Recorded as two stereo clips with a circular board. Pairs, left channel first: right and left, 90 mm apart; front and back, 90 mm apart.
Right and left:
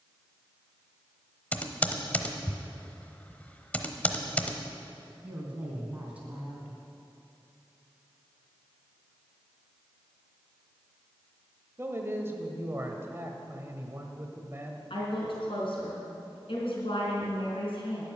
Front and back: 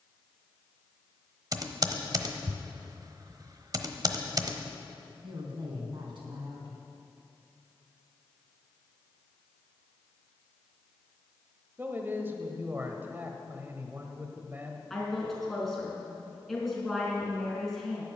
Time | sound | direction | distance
1.5 | typing on a keyboard | 160° right | 0.9 m
5.2 | a woman speaking | 165° left | 3.5 m
11.8 | a man speaking | 130° left | 1.4 m
14.9 | a woman speaking | 90° right | 4 m